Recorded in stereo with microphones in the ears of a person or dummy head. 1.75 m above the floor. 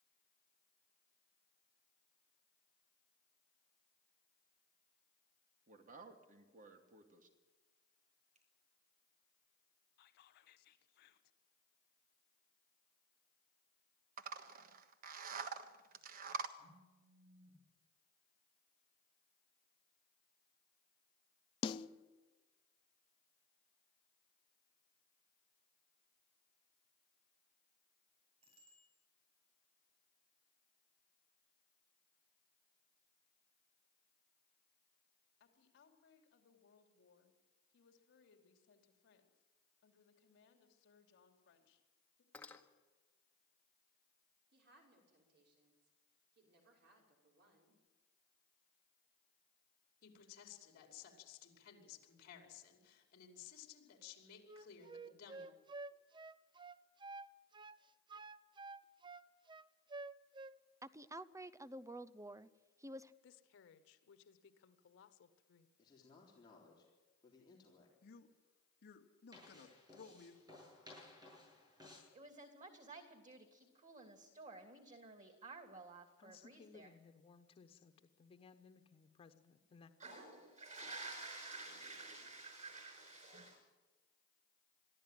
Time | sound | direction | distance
5.7 | a man speaking | 50° right (ahead or behind) | 2.5 m
8.3 | a finger snap | 45° right (ahead or behind) | 3.5 m
10.0 | whispering | 60° left (ahead or behind) | 1.4 m
14.2 | a zipper | 50° right (ahead or behind) | 1.3 m
16.6 | a phone buzzing | 40° right (ahead or behind) | 3.5 m
21.6 | a snare drum | 30° left (ahead or behind) | 0.7 m
28.4 | a bicycle bell | 35° right (ahead or behind) | 7.5 m
35.4 | a woman speaking | 70° left (ahead or behind) | 3 m
42.3 | cutlery clinking | 10° left (ahead or behind) | 1.7 m
44.5 | a woman speaking | 65° right (ahead or behind) | 5.5 m
50.0 | a woman speaking | 60° left (ahead or behind) | 5.5 m
54.5 | a flute | 25° right (ahead or behind) | 0.5 m
60.8 | a woman speaking | 15° right (ahead or behind) | 0.6 m
63.2 | a woman speaking | 75° left (ahead or behind) | 1.3 m
65.8 | a man speaking | 25° left (ahead or behind) | 3.5 m
68.0 | a man speaking | 65° left (ahead or behind) | 2.5 m
69.3 | writing | 20° right (ahead or behind) | 10 m
72.1 | a woman speaking | 45° right (ahead or behind) | 2.5 m
76.2 | a woman speaking | 30° left (ahead or behind) | 1.0 m
80.0 | a toilet flushing | 45° right (ahead or behind) | 4 m